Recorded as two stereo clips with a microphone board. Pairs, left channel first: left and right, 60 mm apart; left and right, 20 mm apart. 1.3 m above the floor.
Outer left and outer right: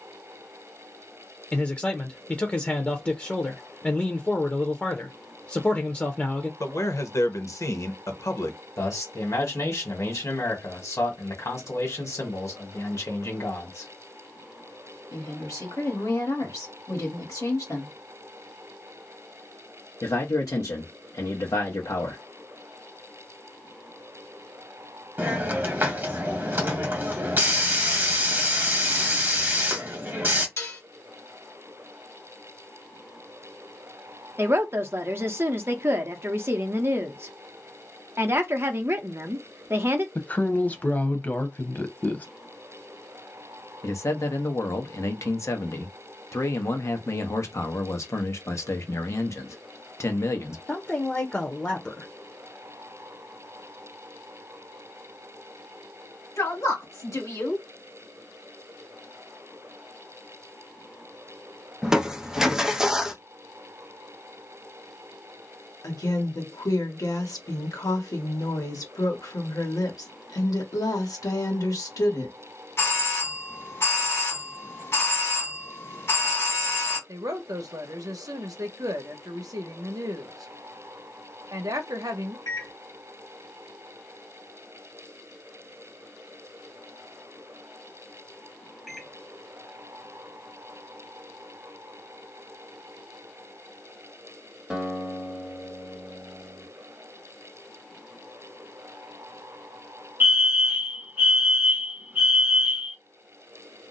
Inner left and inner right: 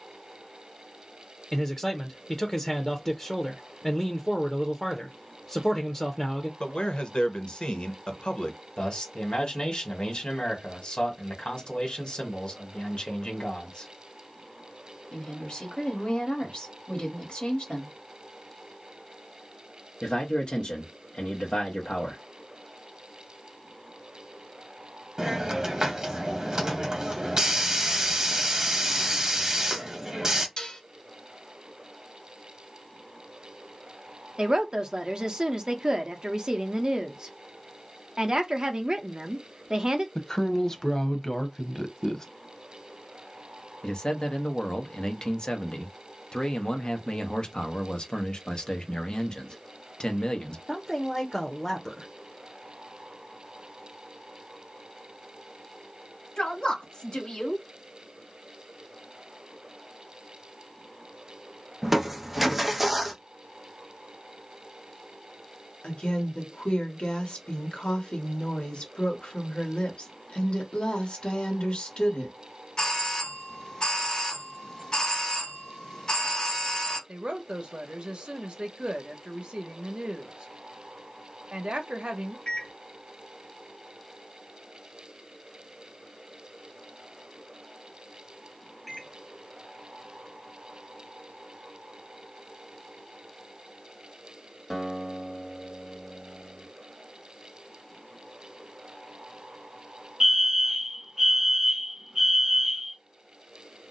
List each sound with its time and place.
1.5 s a man speaking: 25° left (ahead or behind), 0.5 m
6.6 s a man speaking: 60° left (ahead or behind), 0.8 m
8.8 s a man speaking: 60° left (ahead or behind), 1.4 m
15.1 s a woman speaking: 70° left (ahead or behind), 1.3 m
20.0 s a man speaking: 70° left (ahead or behind), 0.8 m
25.2 s a hiss: 35° right (ahead or behind), 0.9 m
30.6 s dishes clattering: 45° left (ahead or behind), 1.3 m
34.4 s a woman speaking: 40° right (ahead or behind), 0.7 m
40.1 s a woman speaking: 25° left (ahead or behind), 0.7 m
43.8 s a man speaking: 55° left (ahead or behind), 0.7 m
50.7 s a woman speaking: 20° left (ahead or behind), 0.5 m
56.4 s a woman speaking: 60° left (ahead or behind), 1.4 m
61.8 s crushing: 10° right (ahead or behind), 0.5 m
65.8 s a woman speaking: 80° left, 1.1 m
72.8 s a doorbell: 45° left (ahead or behind), 1.7 m
77.1 s a woman speaking: 70° right (ahead or behind), 0.7 m
82.5 s a microwave: 70° left (ahead or behind), 1.0 m
88.9 s a microwave: centre (ahead or behind), 0.9 m
94.7 s a guitar: 15° right (ahead or behind), 1.1 m
100.2 s a fire alarm: 35° right (ahead or behind), 1.5 m